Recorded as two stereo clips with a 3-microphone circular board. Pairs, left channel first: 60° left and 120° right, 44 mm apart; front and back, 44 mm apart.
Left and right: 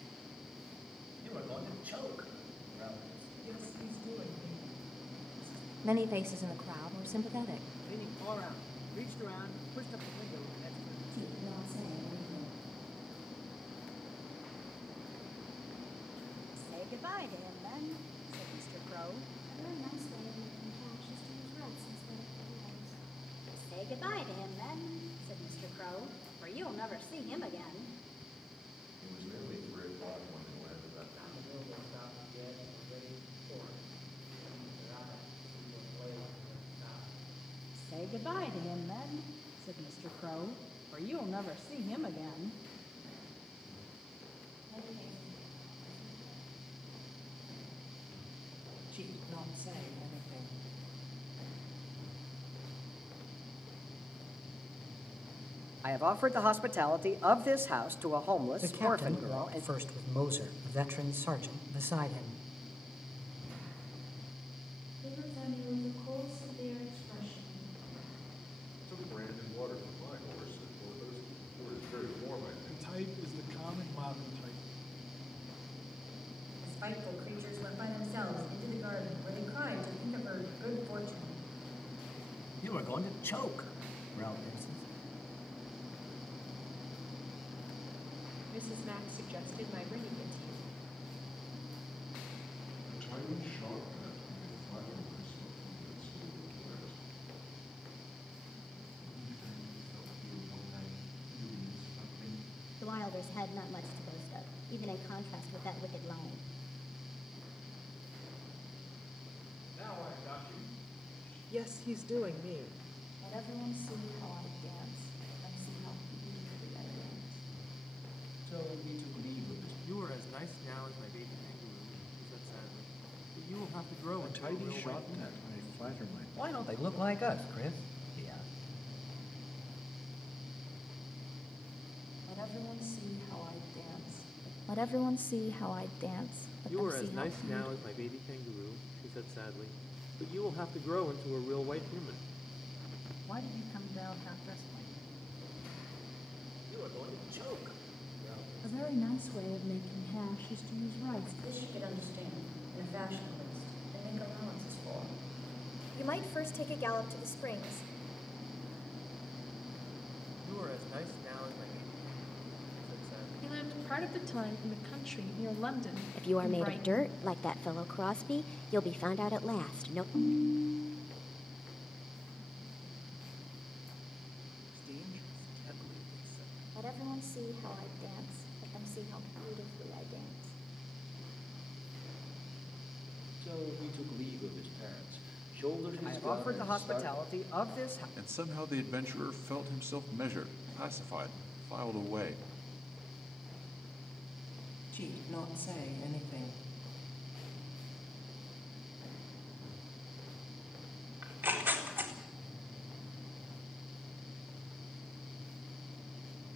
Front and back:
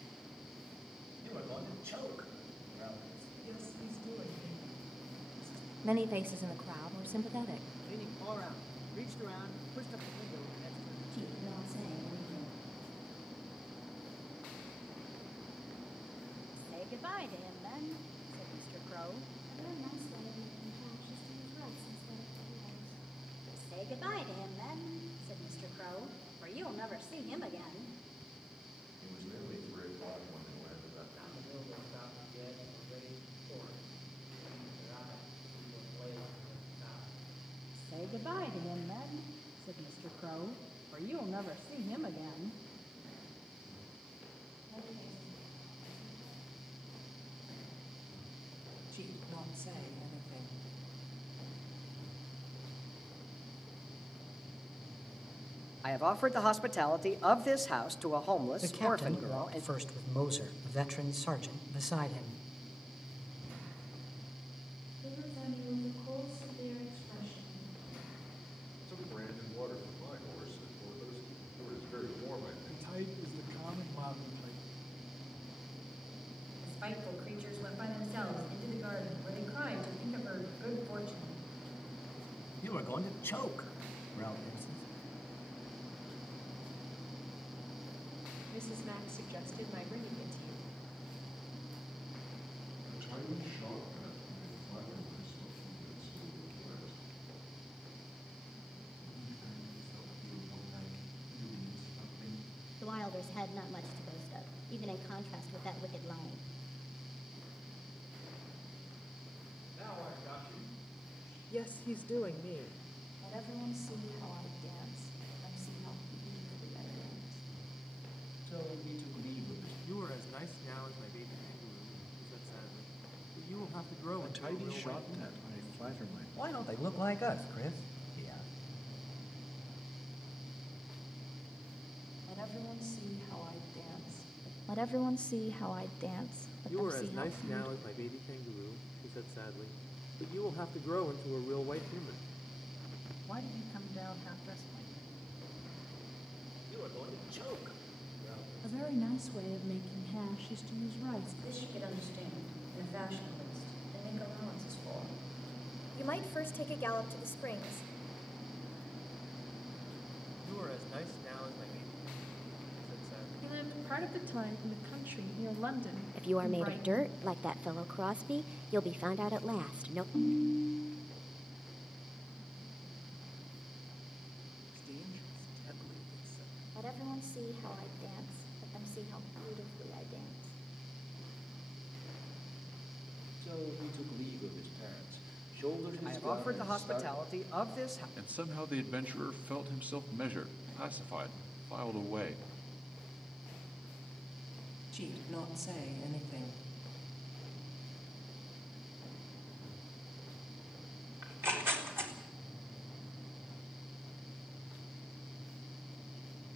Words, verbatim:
You are going to choke. Yes, he's doing it. Many faces in the crowd were sympathetic. Leaning all around, reached around, pushed up the window next to the teeth. Not saying anything. Say goodbye to him, then, said Mister Crow. A very nice way of making cautious to his rights instead of otherwise. Say goodbye to him, then, said Mister Crow, for you'll never see him again. It was nearly three o'clock when they landed up. I'm the middle of stop yet and we're ready for it. Say goodbye to him, then, said Mister Crow, for you'll never see him again. She did not say anything. I have offered the hospitality of this house to a homeless the orphan girl. And first with Moser, a veteran sergeant, beside him. Spiteful creatures went by themselves into the garden where they cried to think of her good fortune. You are going to choke, growled Vincent. Missus Mack suggested my bringing it to you. A tiny sharp hat made flattering myself from its silver glass. The Wilders had not much to boast of, even in contrast with that wicked lion. Now I've got you. Yes, he's doing me. Let everyone see how I dance, and see how beautifully I dance. So we took leave of this. You are as nice now as my baby kangaroo, he said sadly. But you will have to grow into a tidy shot net when they flatter my. Why don't they look like us, Chris? He asked. Let everyone see how I dance. Let everyone see how I dance. Let you are as nice now as my baby kangaroo, she said sadly, but you will have to grow into a real white human. Why did you come down half dressed like that? You are going to choke. A very nice way of making hash is to use rice. This you could understand. In a fashionalist, they make allowances for. You might first take a gallop to the springs. You are as nice now as my baby. He lived part of the time in the country near London. If you are made Brighton. of dirt, like that fellow Crosby, you'll be found out at last. No. Let everyone see how I dance. Let them see how beautifully I dance. So he took leave of his parents. Shouldered his I have offered the hospitality of this house. And somehow the adventurer felt himself measured, pacified, filed away. She did not say anything.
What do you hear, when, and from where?
1.2 s a man speaking: 170° right, 7 m
3.4 s a woman speaking: 155° right, 7.5 m
5.8 s a woman speaking: 140° right, 1.1 m
7.9 s a man speaking: 90° left, 2.5 m
11.1 s a woman speaking: 110° right, 4 m
16.6 s a woman speaking: 120° right, 1.0 m
19.5 s a woman speaking: 150° left, 3 m
23.6 s a woman speaking: 110° left, 3.5 m
29.0 s a man speaking: 175° right, 7 m
31.1 s a man speaking: 135° right, 8 m
37.8 s a woman speaking: 150° left, 1.4 m
44.7 s a woman speaking: 170° right, 9.5 m
48.9 s a woman speaking: 175° right, 3 m
55.8 s a man speaking: 90° right, 0.8 m
58.6 s a man speaking: 100° right, 1.4 m
65.0 s a woman speaking: 150° left, 7.5 m
68.9 s a man speaking: 100° left, 5 m
72.7 s a man speaking: 160° left, 2.5 m
76.6 s a woman speaking: 125° right, 7 m
82.6 s a man speaking: 35° left, 1.7 m
88.5 s a woman speaking: 170° right, 4.5 m
92.8 s a man speaking: 130° left, 10 m
99.0 s a man speaking: 175° left, 9 m
102.8 s a woman speaking: 75° left, 1.7 m
109.7 s a man speaking: 115° left, 7.5 m
111.5 s a woman speaking: 65° right, 0.7 m
113.2 s a woman speaking: 95° left, 4.5 m
118.5 s a man speaking: 50° left, 2.5 m
119.8 s a man speaking: 30° left, 1.6 m
124.2 s a man speaking: 95° left, 2 m
126.4 s a man speaking: 25° left, 1.2 m
132.3 s a woman speaking: 75° left, 3 m
134.7 s a woman speaking: 55° left, 0.8 m
136.7 s a man speaking: 5° right, 0.7 m
143.3 s a man speaking: 80° left, 1.8 m
146.7 s a man speaking: 135° right, 6 m
148.6 s a woman speaking: 95° left, 1.7 m
151.4 s a woman speaking: 150° right, 7.5 m
155.9 s a woman speaking: 40° left, 1.5 m
160.4 s a man speaking: 105° right, 1.7 m
163.4 s a woman speaking: 135° left, 2.5 m
166.2 s a woman speaking: 120° left, 0.7 m
170.1 s a ringtone: 95° left, 2.5 m
174.7 s a woman speaking: 155° right, 2.5 m
176.8 s a woman speaking: 125° right, 2 m
183.4 s a man speaking: 165° right, 4 m
186.1 s a man speaking: 90° left, 1.4 m
188.2 s a man speaking: 125° right, 1.1 m
194.9 s a woman speaking: 90° left, 3.5 m
201.2 s tearing paper: 150° right, 4 m